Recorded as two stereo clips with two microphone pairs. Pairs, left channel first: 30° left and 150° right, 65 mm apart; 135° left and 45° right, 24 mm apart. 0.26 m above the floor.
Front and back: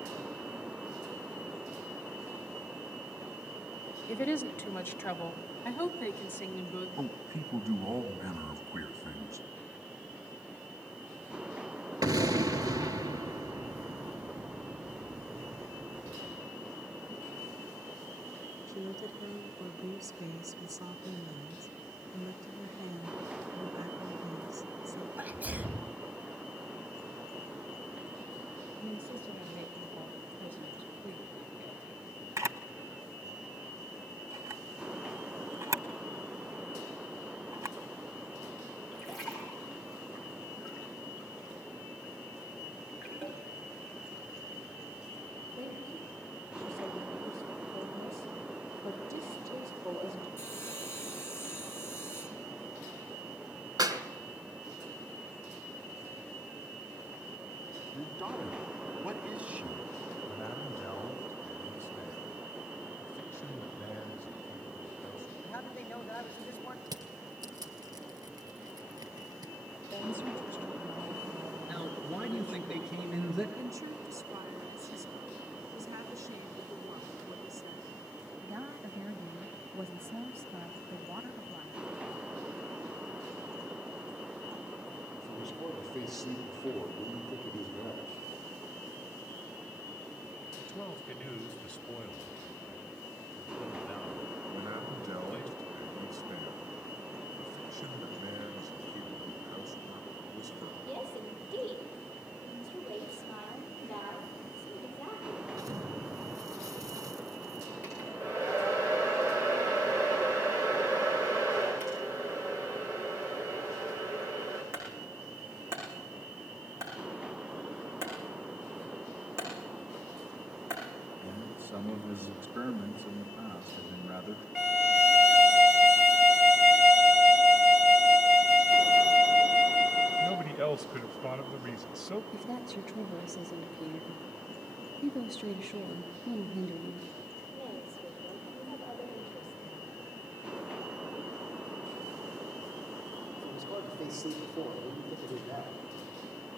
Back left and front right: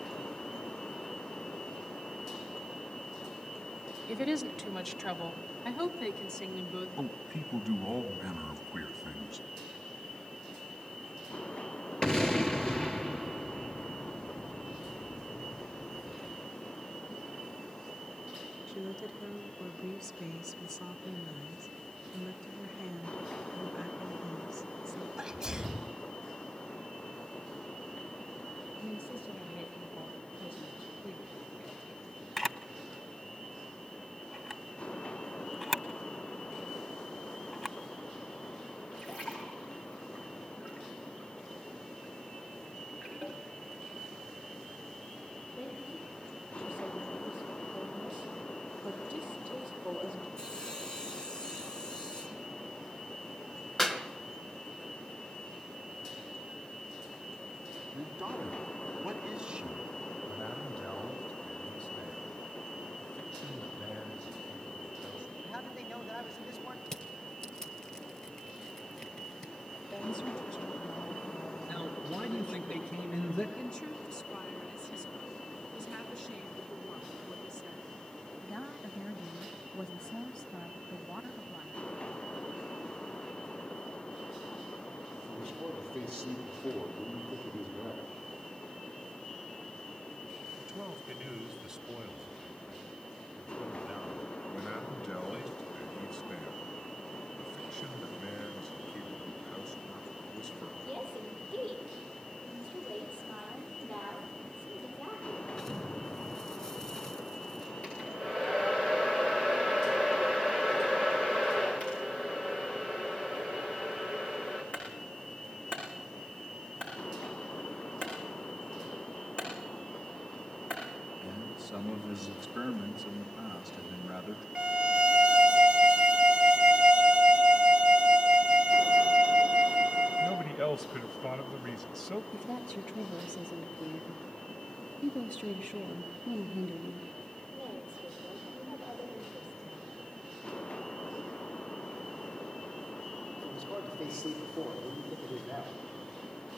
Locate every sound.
4.1 s a woman speaking: 35° left, 1.1 m; by 6.9 s 90° left, 2 m
7.0 s a man speaking: 145° right, 2.5 m
12.0 s an explosion: 165° right, 1.9 m
18.7 s a woman speaking: 165° right, 2.5 m
25.2 s a sneeze: 95° right, 1.4 m
28.8 s a woman speaking: 145° left, 6.5 m
32.4 s a camera shutter: 150° right, 0.9 m
38.9 s a splash: 120° left, 9 m
45.6 s a woman speaking: 165° left, 9.5 m
50.4 s sawing: 90° left, 4.5 m
53.8 s a clap: 150° right, 2.5 m
57.9 s a man speaking: 80° right, 1.5 m
60.2 s a man speaking: 100° left, 8 m
65.4 s a man speaking: 75° left, 1.8 m
66.9 s crushing: 165° right, 3.5 m
69.9 s a woman speaking: 95° left, 6.5 m
71.7 s a man speaking: 135° left, 3.5 m
73.6 s a woman speaking: 175° right, 2.5 m
78.4 s a woman speaking: 175° left, 1.9 m
85.2 s a man speaking: 120° left, 7.5 m
90.6 s a man speaking: 5° right, 1.3 m
94.5 s a man speaking: 165° right, 3.5 m
100.8 s a woman speaking: 110° left, 9.5 m
105.5 s an explosion: 160° right, 1.1 m
107.8 s a hair dryer: 150° left, 9.5 m
114.7 s a clunk: 160° left, 9.5 m
121.2 s a man speaking: 155° right, 1.6 m
124.5 s a violin: 65° right, 1.0 m
130.2 s a man speaking: 145° left, 1.0 m
132.3 s a woman speaking: 125° left, 4.5 m
137.5 s a woman speaking: 110° left, 9 m
143.4 s a man speaking: 170° left, 8 m